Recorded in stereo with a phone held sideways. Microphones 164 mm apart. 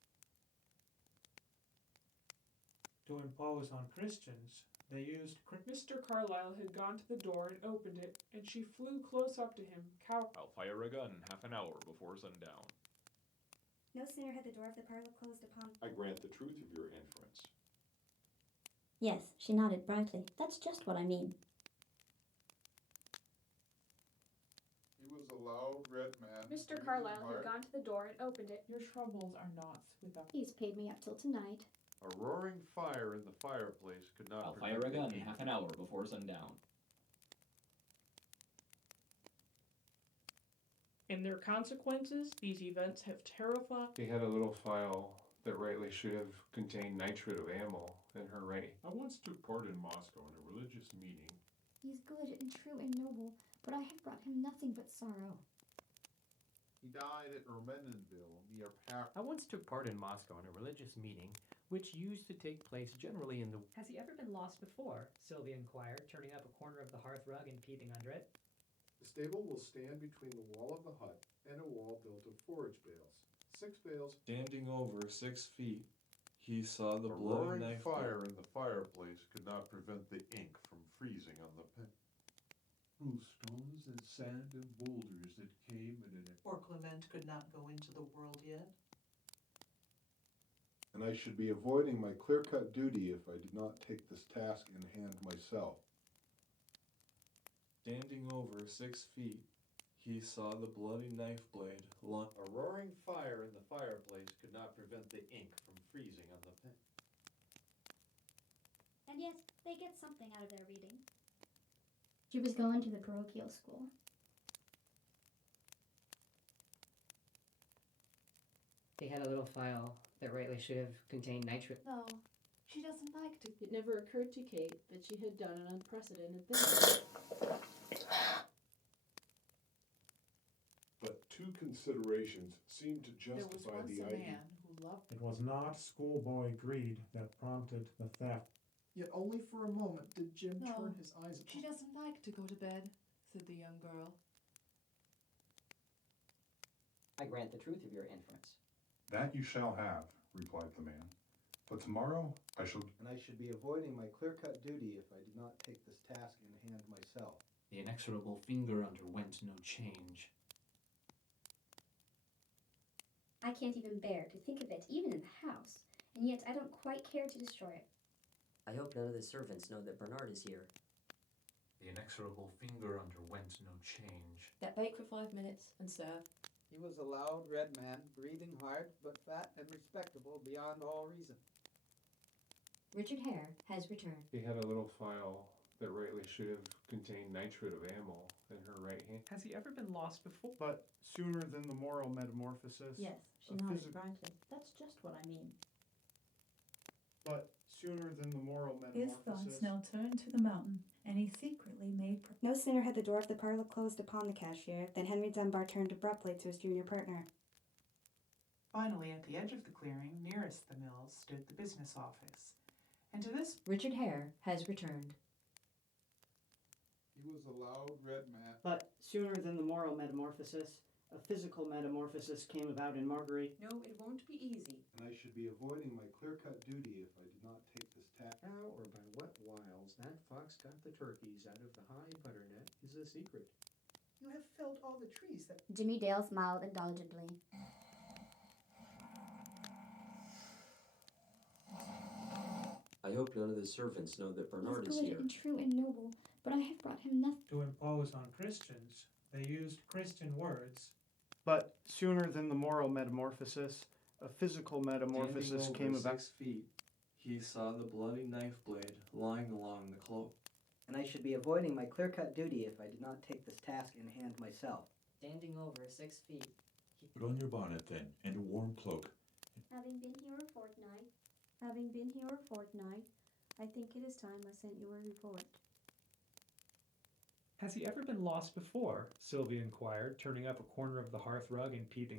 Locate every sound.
3.1 s a man speaking: 50° left (ahead or behind), 1.2 m
5.7 s a woman speaking: 55° right (ahead or behind), 0.9 m
10.3 s a man speaking: 5° left (ahead or behind), 0.5 m
13.9 s a woman speaking: 60° left (ahead or behind), 1.0 m
15.8 s a man speaking: 30° left (ahead or behind), 1.2 m
19.0 s a woman speaking: 35° right (ahead or behind), 0.6 m
25.0 s a man speaking: 20° left (ahead or behind), 1.8 m
26.5 s a woman speaking: 10° left (ahead or behind), 1.2 m
28.7 s a woman speaking: 40° left (ahead or behind), 1.3 m
30.3 s a woman speaking: 30° left (ahead or behind), 0.9 m
32.0 s a man speaking: 5° right (ahead or behind), 0.6 m
34.4 s a man speaking: 40° right (ahead or behind), 0.9 m
41.1 s a woman speaking: 55° left (ahead or behind), 0.7 m
44.0 s a man speaking: 5° right (ahead or behind), 0.8 m
48.8 s a man speaking: 35° right (ahead or behind), 0.7 m
51.8 s a woman speaking: 20° right (ahead or behind), 0.7 m
56.8 s a man speaking: centre (ahead or behind), 0.7 m
59.1 s a man speaking: 15° left (ahead or behind), 0.5 m
63.7 s a man speaking: centre (ahead or behind), 0.7 m
69.0 s a man speaking: 15° left (ahead or behind), 1.5 m
74.3 s a man speaking: 40° right (ahead or behind), 0.7 m
77.1 s a man speaking: 20° left (ahead or behind), 0.8 m
83.0 s a man speaking: 25° right (ahead or behind), 0.9 m
86.4 s a woman speaking: 55° left (ahead or behind), 1.8 m
90.9 s a man speaking: 35° right (ahead or behind), 0.9 m
97.8 s a man speaking: 30° right (ahead or behind), 0.9 m
102.3 s a man speaking: 50° left (ahead or behind), 1.4 m
109.1 s a woman speaking: 35° left (ahead or behind), 0.6 m
112.3 s a woman speaking: 20° right (ahead or behind), 0.6 m
119.0 s a man speaking: 55° left (ahead or behind), 0.6 m
121.8 s a woman speaking: 5° left (ahead or behind), 1.2 m
123.6 s a woman speaking: 40° right (ahead or behind), 0.9 m
126.5 s a gasp: 20° left (ahead or behind), 0.6 m
131.0 s a man speaking: 55° left (ahead or behind), 1.1 m
133.3 s a woman speaking: 55° left (ahead or behind), 0.9 m
135.1 s a man speaking: 50° left (ahead or behind), 0.8 m
138.9 s a woman speaking: 60° right (ahead or behind), 1.4 m
140.6 s a woman speaking: 45° left (ahead or behind), 0.8 m
147.2 s a man speaking: 30° left (ahead or behind), 1.2 m
149.1 s a man speaking: 65° left (ahead or behind), 1.6 m
153.0 s a man speaking: 25° right (ahead or behind), 0.8 m
157.7 s a man speaking: 50° left (ahead or behind), 0.9 m
163.4 s a woman speaking: 65° left (ahead or behind), 1.7 m
168.7 s a man speaking: 15° left (ahead or behind), 0.7 m
171.8 s a man speaking: 15° left (ahead or behind), 1.7 m
174.6 s a woman speaking: 35° left (ahead or behind), 1.0 m
176.7 s a man speaking: 40° left (ahead or behind), 0.8 m
182.9 s a woman speaking: 45° right (ahead or behind), 1.0 m
184.3 s a man speaking: 20° right (ahead or behind), 0.8 m
189.3 s a man speaking: 5° right (ahead or behind), 0.6 m
190.6 s a man speaking: 10° left (ahead or behind), 0.6 m
193.0 s a woman speaking: 5° left (ahead or behind), 0.7 m
197.2 s a man speaking: 65° left (ahead or behind), 1.6 m
198.9 s a woman speaking: 55° right (ahead or behind), 0.9 m
202.4 s a woman speaking: 35° left (ahead or behind), 0.7 m
208.7 s a woman speaking: 20° left (ahead or behind), 1.7 m
213.7 s a woman speaking: centre (ahead or behind), 0.7 m
217.2 s a man speaking: 40° right (ahead or behind), 1.5 m
218.6 s a man speaking: 20° right (ahead or behind), 1.0 m
223.6 s a woman speaking: 5° right (ahead or behind), 1.2 m
224.9 s a man speaking: 55° right (ahead or behind), 1.4 m
228.4 s a man speaking: 20° left (ahead or behind), 1.1 m
234.2 s a man speaking: centre (ahead or behind), 1.6 m
235.7 s a woman speaking: 20° right (ahead or behind), 0.5 m
237.5 s snoring: 5° right (ahead or behind), 1.4 m
243.0 s a man speaking: 30° right (ahead or behind), 0.9 m
244.6 s a woman speaking: 35° left (ahead or behind), 0.6 m
247.5 s a man speaking: 75° left (ahead or behind), 1.5 m
251.5 s a man speaking: 10° left (ahead or behind), 0.5 m
255.1 s a man speaking: 5° right (ahead or behind), 1.6 m
260.9 s a man speaking: 10° left (ahead or behind), 0.8 m
265.2 s a man speaking: centre (ahead or behind), 1.2 m
267.1 s a man speaking: 40° left (ahead or behind), 0.7 m
269.7 s a woman speaking: 75° left (ahead or behind), 1.5 m
271.6 s a woman speaking: 20° right (ahead or behind), 0.7 m
277.6 s a man speaking: 40° right (ahead or behind), 0.5 m